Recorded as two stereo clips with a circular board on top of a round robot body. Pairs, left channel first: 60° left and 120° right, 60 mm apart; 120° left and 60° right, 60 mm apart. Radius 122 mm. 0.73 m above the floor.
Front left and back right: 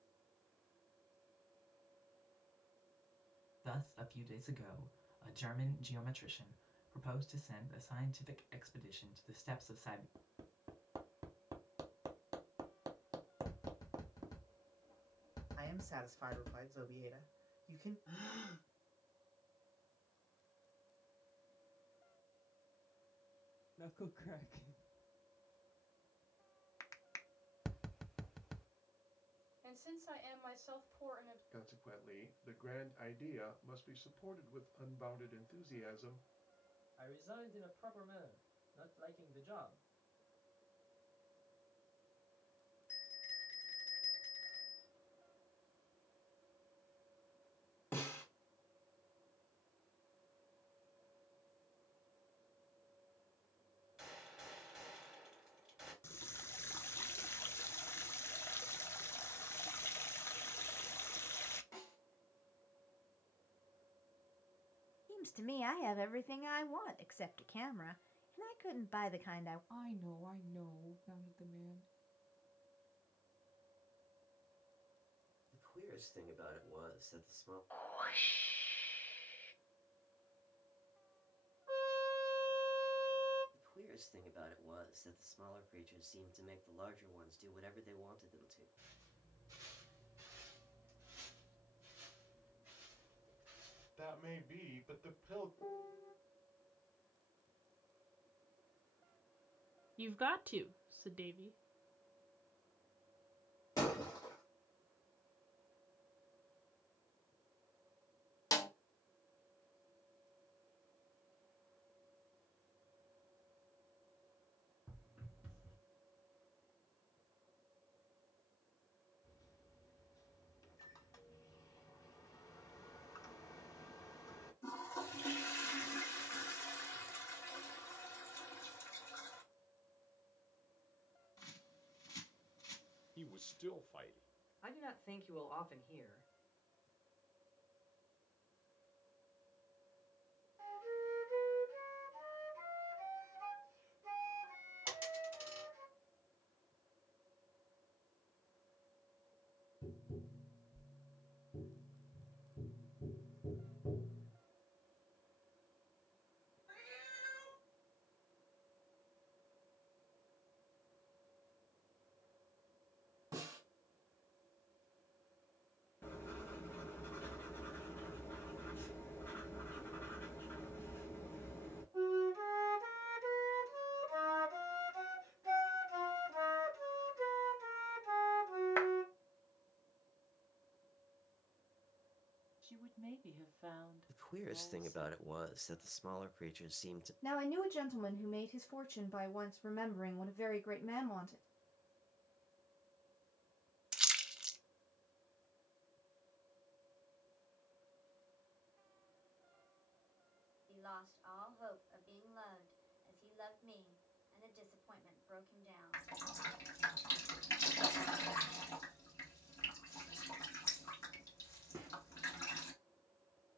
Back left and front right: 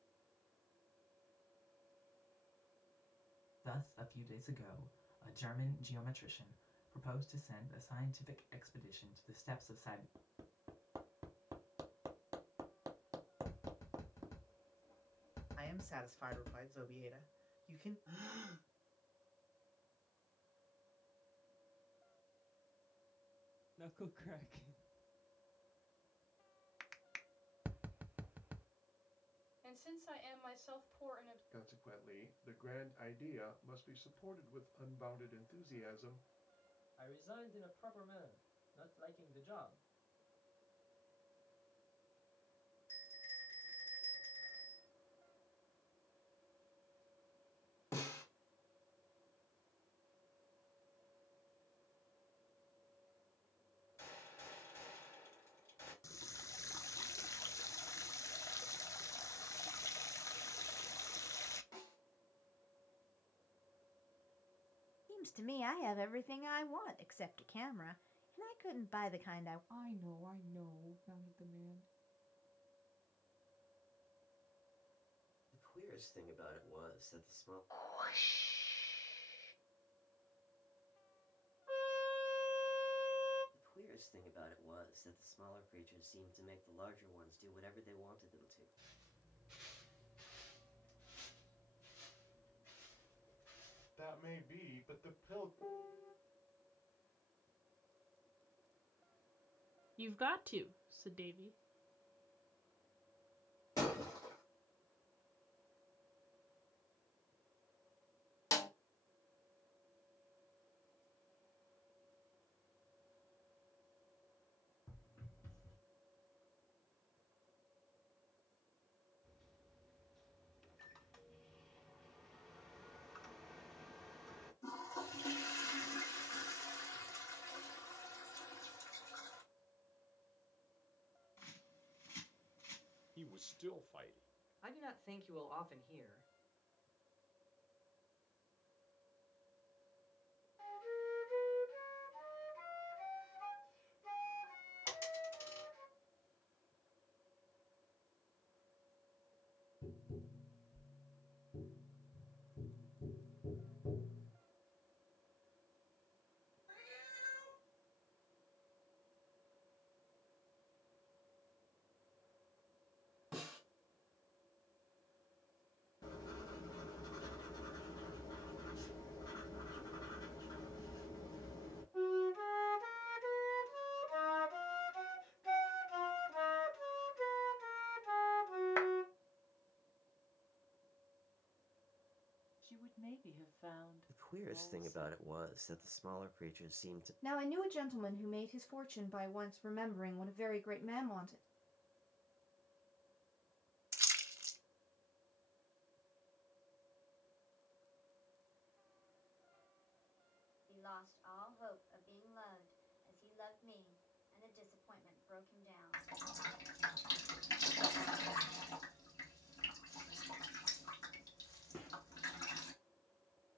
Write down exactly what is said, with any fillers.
Thus, a few days ago, a German geometrician proposed to send a scientific expedition to the steppes of Siberia. I am satisfied, replied Zobeida. You can... Knuckle crack. And since I am myself poor and... Consequently, the grand idea must be supported with unbounded enthusiasm. I resigned in a proper manner, not liking the job. Seems to me I have everything I want except a camera, and I couldn't buy the kind I... I know, I know, nodded the man. The queerest thing about it was that the small... The queerest thing about it was that the smaller creatures seemed to make the larger ones do whatever they wanted them to. That may be, but the pill... You've got to, said Davy. He was still fighting. I do not think you will often hear. You would maybe have found... The queerest thing about it was that the smaller creatures seemed to... Now I knew a gentleman who made his fortune by once remembering what a very great man wanted. He lost all hope of being loved as he loved me, and the disappointment broke him down.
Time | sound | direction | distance
3.6 | a man speaking | 160° left | 2.5 m
10.2 | hammering | 100° right | 0.7 m
13.4 | tapping | 75° left | 0.9 m
15.6 | a man speaking | 135° right | 1.1 m
18.1 | a gasp | 5° right | 0.9 m
23.8 | a crack | 30° left | 0.6 m
27.6 | tapping | 20° right | 0.5 m
29.6 | a woman speaking | 160° right | 2.5 m
31.5 | a man speaking | 105° left | 1.2 m
37.0 | a man speaking | straight behind | 3 m
42.9 | a bell | 165° left | 3 m
47.9 | a snare drum | 100° left | 1.6 m
54.0 | a gunshot | 160° left | 2.5 m
56.0 | a running tap | 100° left | 0.5 m
61.7 | a snare drum | 100° left | 2 m
65.1 | a woman speaking | 90° left | 0.7 m
69.7 | a woman speaking | 35° right | 1.0 m
75.5 | a man speaking | 175° right | 2.0 m
77.7 | a whoosh | 115° left | 0.6 m
81.7 | a trumpet | 130° right | 1.4 m
83.5 | a man speaking | 165° left | 1.3 m
88.8 | footsteps | 65° right | 0.8 m
94.0 | a man speaking | 170° left | 3 m
95.6 | a piano | 60° left | 0.7 m
100.0 | a woman speaking | 85° right | 0.5 m
103.8 | breaking glass | 85° left | 0.8 m
108.5 | a snare drum | 85° left | 0.9 m
114.9 | footsteps | 170° left | 1.7 m
119.2 | a microwave | 35° left | 1.0 m
124.6 | a toilet flushing | 100° left | 2 m
131.4 | a bird | 75° left | 1.7 m
133.2 | a man speaking | 5° left | 0.8 m
134.6 | a man speaking | 30° left | 1.2 m
140.6 | a flute | 160° right | 2 m
144.9 | a dropped coin | 175° left | 2.5 m
149.8 | tapping | 95° left | 1.0 m
156.7 | a cat meowing | 135° left | 1.9 m
163.3 | a snare drum | 150° right | 2 m
166.0 | writing | 115° left | 1.2 m
171.9 | a flute | 145° right | 2 m
178.8 | a clap | 90° left | 0.9 m
182.6 | a woman speaking | 175° left | 1.3 m
184.1 | a man speaking | 30° right | 0.6 m
187.2 | a woman speaking | 65° left | 0.8 m
193.9 | a splash | 45° right | 0.7 m
200.7 | a woman speaking | 175° left | 3 m
205.9 | dripping | 100° left | 1.7 m
211.7 | a gunshot | 170° right | 2 m